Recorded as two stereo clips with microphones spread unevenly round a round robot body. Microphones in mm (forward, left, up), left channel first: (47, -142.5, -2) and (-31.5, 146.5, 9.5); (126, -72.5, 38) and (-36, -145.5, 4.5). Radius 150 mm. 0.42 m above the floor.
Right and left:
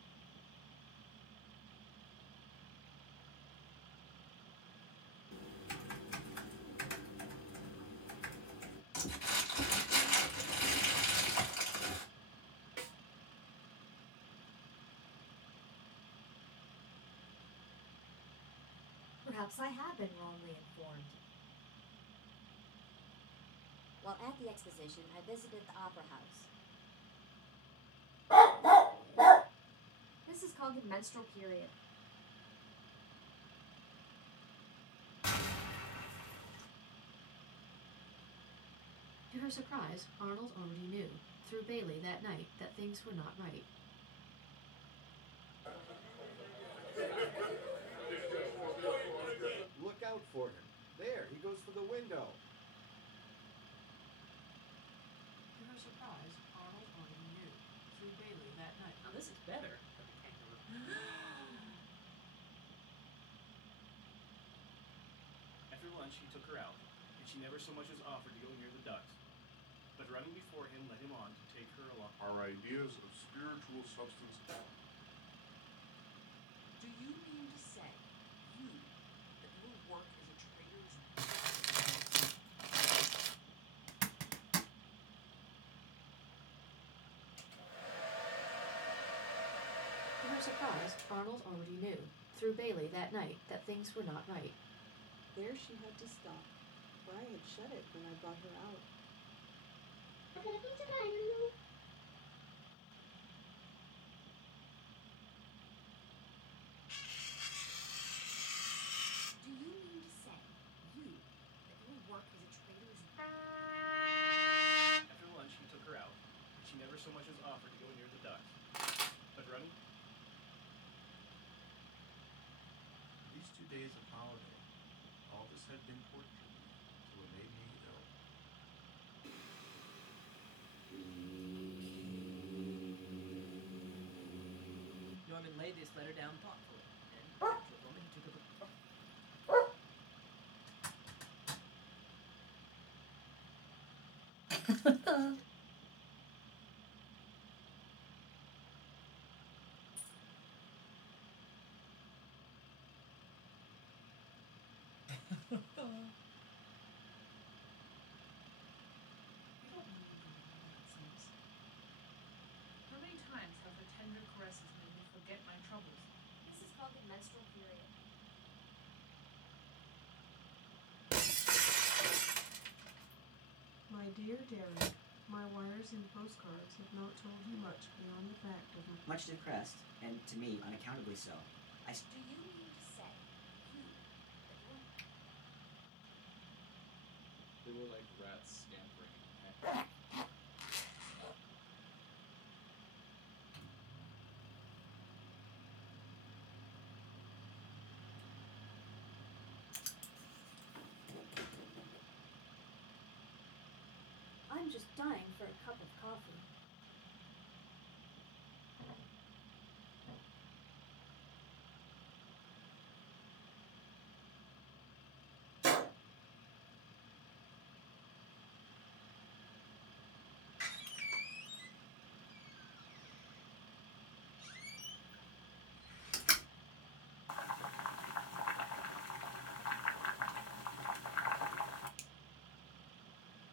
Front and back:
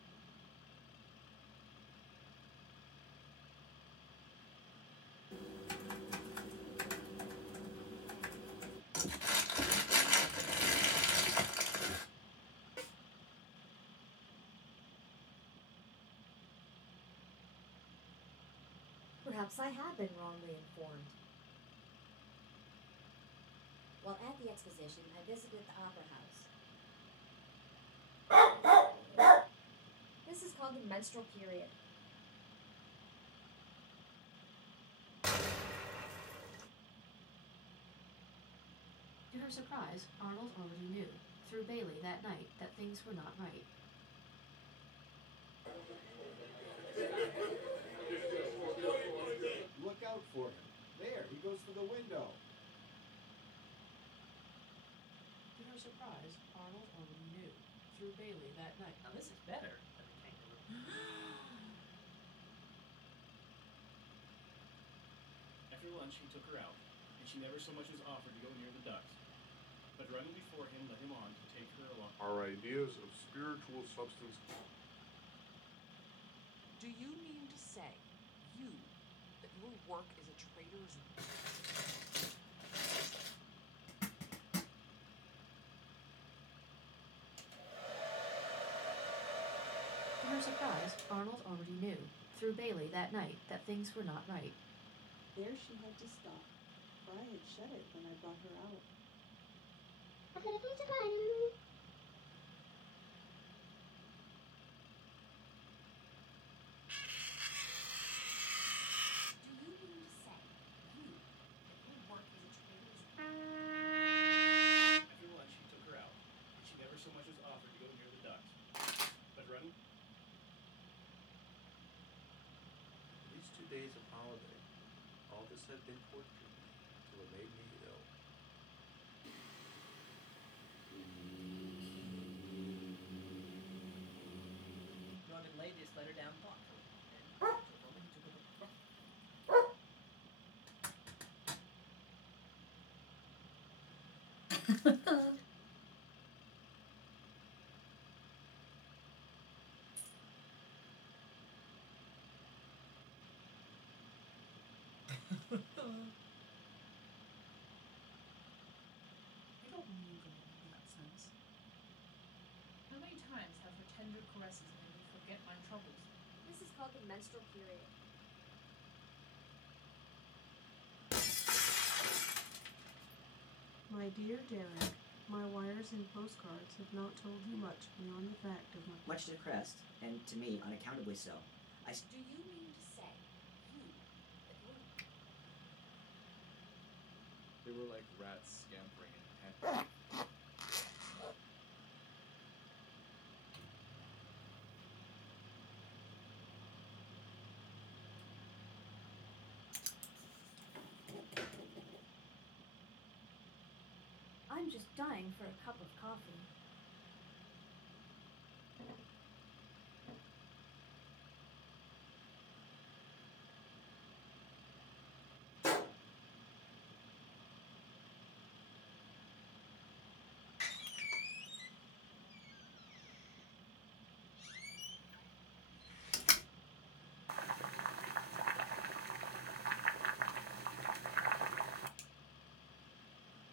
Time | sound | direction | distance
5.3 | typing on a keyboard | 50° right | 1.7 m
8.9 | crumpling | 85° right | 2 m
12.8 | a snare drum | 150° left | 1.1 m
19.2 | a woman speaking | 100° right | 1.2 m
24.0 | a woman speaking | 160° right | 1.0 m
28.3 | a dog barking | 150° right | 0.9 m
30.3 | a woman speaking | 110° right | 1.5 m
35.2 | an explosion | 80° right | 2 m
39.3 | a woman speaking | 90° left | 1.2 m
45.6 | laughter | straight ahead | 1.4 m
49.8 | a man speaking | straight behind | 0.9 m
55.6 | a woman speaking | 75° right | 2 m
59.0 | a man speaking | 130° left | 1.4 m
60.7 | a gasp | 25° left | 1.2 m
65.7 | a man speaking | 135° right | 1.7 m
72.2 | a man speaking | 65° right | 1.3 m
74.5 | a gunshot | 70° left | 1.2 m
76.8 | a woman speaking | 85° right | 0.9 m
81.2 | crumpling | 90° left | 0.5 m
83.9 | a zipper | 105° left | 0.7 m
87.4 | a hair dryer | 105° right | 1.8 m
90.2 | a woman speaking | 135° right | 1.2 m
95.4 | a woman speaking | 170° left | 0.9 m
100.3 | singing | 40° right | 0.5 m
106.9 | cutlery clinking | 85° right | 0.6 m
109.4 | a woman speaking | 90° left | 1.1 m
113.2 | a trumpet | 125° right | 0.9 m
115.1 | a man speaking | 140° right | 1.9 m
118.7 | a pop | 160° right | 1.1 m
123.2 | a man speaking | 95° right | 1.9 m
129.2 | singing | 35° left | 1.4 m
135.3 | a man speaking | 85° left | 0.9 m
137.4 | a dog barking | 155° right | 0.6 m
140.7 | a zipper | 90° right | 1.7 m
144.5 | a giggle | 15° left | 0.6 m
150.0 | keys jangling | 130° right | 0.5 m
155.1 | a giggle | 140° right | 0.7 m
159.6 | a woman speaking | 70° right | 1.9 m
162.9 | a woman speaking | 120° right | 2 m
166.4 | a woman speaking | 70° right | 1.3 m
171.1 | breaking glass | 40° left | 0.5 m
173.9 | a woman speaking | 75° right | 2 m
179.1 | a man speaking | 50° right | 1.8 m
182.1 | a woman speaking | 130° right | 2 m
185.0 | a finger snap | 115° right | 0.6 m
187.7 | a man speaking | 65° right | 0.8 m
189.6 | a zipper | 50° right | 0.5 m
193.5 | a microwave | 105° right | 1.7 m
199.7 | writing | 120° right | 1.2 m
201.4 | a thud | 65° right | 0.7 m
204.5 | a woman speaking | 125° right | 1.3 m
208.7 | a crack | 120° right | 1.7 m
215.6 | a gunshot | 110° left | 0.8 m
220.6 | a door slam | 25° right | 0.9 m
227.3 | boiling | 120° right | 0.6 m
232.0 | a finger snap | 70° left | 0.6 m